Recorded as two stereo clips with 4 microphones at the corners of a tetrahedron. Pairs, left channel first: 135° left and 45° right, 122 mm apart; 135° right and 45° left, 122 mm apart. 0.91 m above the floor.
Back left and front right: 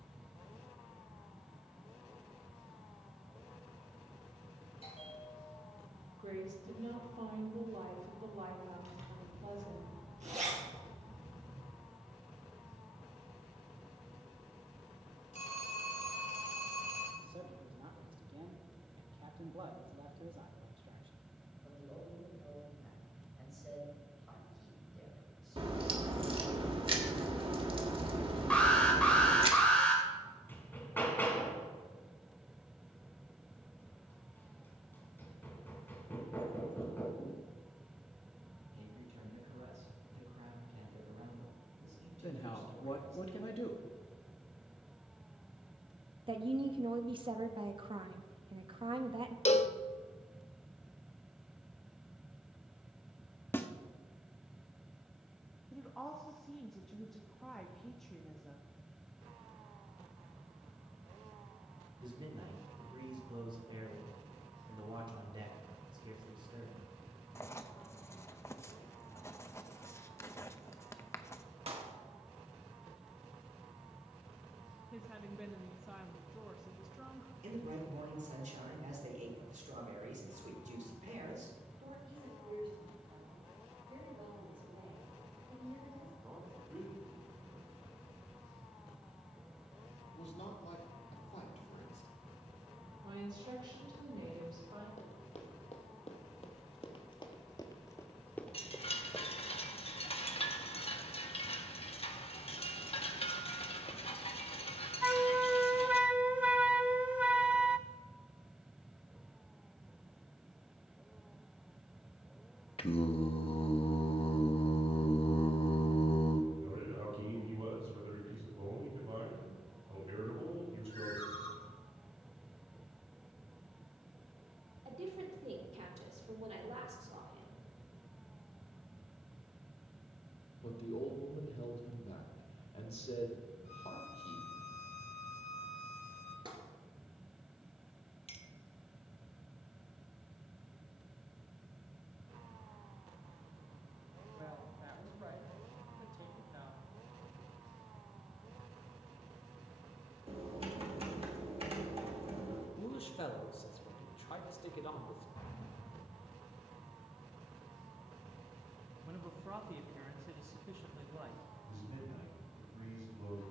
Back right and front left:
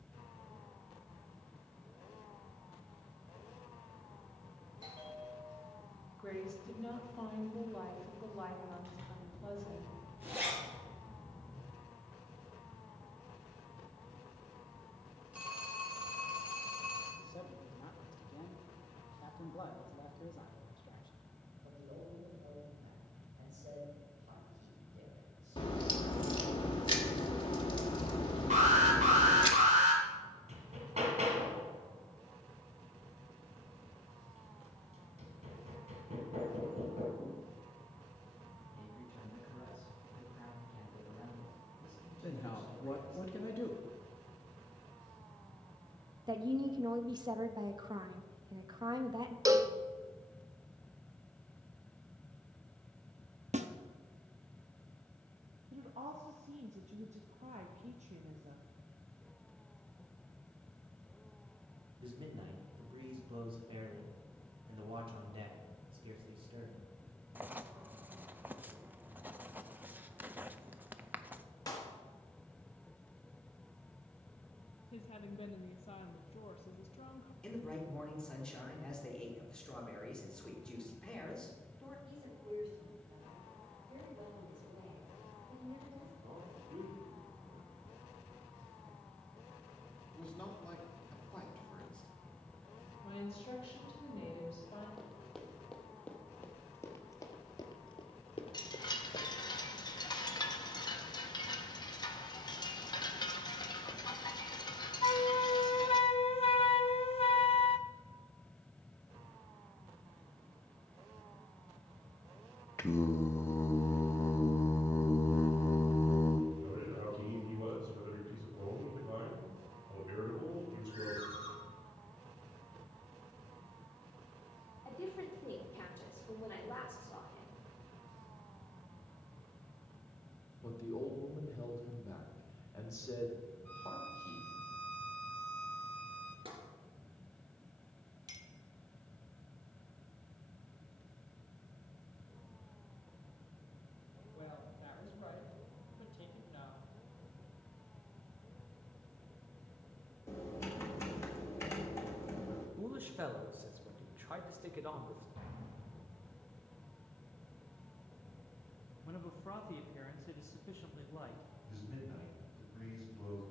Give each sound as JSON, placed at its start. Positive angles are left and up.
{"t": 4.8, "sound": "a bell", "azimuth_deg": 100, "distance_m": 3.0}
{"t": 6.2, "sound": "a woman speaking", "azimuth_deg": -50, "distance_m": 2.5}
{"t": 8.8, "sound": "a zipper", "azimuth_deg": -30, "distance_m": 4.0}
{"t": 15.3, "sound": "a phone ringing", "azimuth_deg": 125, "distance_m": 3.5}
{"t": 17.2, "sound": "a man speaking", "azimuth_deg": -85, "distance_m": 1.4}
{"t": 21.6, "sound": "a man speaking", "azimuth_deg": 45, "distance_m": 4.0}
{"t": 25.6, "sound": "a crack", "azimuth_deg": -90, "distance_m": 1.5}
{"t": 28.5, "sound": "an alarm", "azimuth_deg": 55, "distance_m": 2.5}
{"t": 30.5, "sound": "hammering", "azimuth_deg": 60, "distance_m": 2.0}
{"t": 37.2, "sound": "footsteps", "azimuth_deg": 145, "distance_m": 1.1}
{"t": 38.7, "sound": "a man speaking", "azimuth_deg": -60, "distance_m": 6.5}
{"t": 42.2, "sound": "a man speaking", "azimuth_deg": 160, "distance_m": 1.5}
{"t": 46.3, "sound": "a woman speaking", "azimuth_deg": -5, "distance_m": 1.0}
{"t": 49.5, "sound": "a cowbell", "azimuth_deg": 105, "distance_m": 0.6}
{"t": 53.5, "sound": "a snare drum", "azimuth_deg": 65, "distance_m": 0.7}
{"t": 55.7, "sound": "a woman speaking", "azimuth_deg": 50, "distance_m": 0.9}
{"t": 62.0, "sound": "a man speaking", "azimuth_deg": 5, "distance_m": 2.5}
{"t": 67.3, "sound": "writing", "azimuth_deg": 105, "distance_m": 0.5}
{"t": 71.7, "sound": "a clap", "azimuth_deg": -75, "distance_m": 1.4}
{"t": 74.9, "sound": "a woman speaking", "azimuth_deg": -125, "distance_m": 0.7}
{"t": 77.4, "sound": "a man speaking", "azimuth_deg": -50, "distance_m": 2.0}
{"t": 82.1, "sound": "a woman speaking", "azimuth_deg": 5, "distance_m": 5.5}
{"t": 86.2, "sound": "a man speaking", "azimuth_deg": 25, "distance_m": 3.5}
{"t": 90.1, "sound": "a man speaking", "azimuth_deg": 145, "distance_m": 2.5}
{"t": 93.0, "sound": "a woman speaking", "azimuth_deg": -80, "distance_m": 2.0}
{"t": 95.0, "sound": "running footsteps", "azimuth_deg": 135, "distance_m": 2.0}
{"t": 98.5, "sound": "a chime", "azimuth_deg": 170, "distance_m": 0.8}
{"t": 105.0, "sound": "a flute", "azimuth_deg": -120, "distance_m": 0.6}
{"t": 112.8, "sound": "singing", "azimuth_deg": 160, "distance_m": 0.8}
{"t": 116.5, "sound": "a man speaking", "azimuth_deg": -10, "distance_m": 5.5}
{"t": 120.9, "sound": "a ringtone", "azimuth_deg": 90, "distance_m": 5.0}
{"t": 124.8, "sound": "a woman speaking", "azimuth_deg": -60, "distance_m": 3.0}
{"t": 130.6, "sound": "a man speaking", "azimuth_deg": 160, "distance_m": 1.9}
{"t": 133.7, "sound": "a violin", "azimuth_deg": 150, "distance_m": 2.0}
{"t": 136.4, "sound": "tapping", "azimuth_deg": 5, "distance_m": 2.5}
{"t": 138.3, "sound": "a clink", "azimuth_deg": 100, "distance_m": 1.0}
{"t": 144.3, "sound": "a woman speaking", "azimuth_deg": -100, "distance_m": 1.8}
{"t": 150.3, "sound": "typing on a keyboard", "azimuth_deg": -70, "distance_m": 1.9}
{"t": 152.8, "sound": "a man speaking", "azimuth_deg": 115, "distance_m": 1.3}
{"t": 155.3, "sound": "an explosion", "azimuth_deg": 80, "distance_m": 5.0}
{"t": 159.1, "sound": "a man speaking", "azimuth_deg": -90, "distance_m": 0.9}
{"t": 161.7, "sound": "a man speaking", "azimuth_deg": -45, "distance_m": 6.0}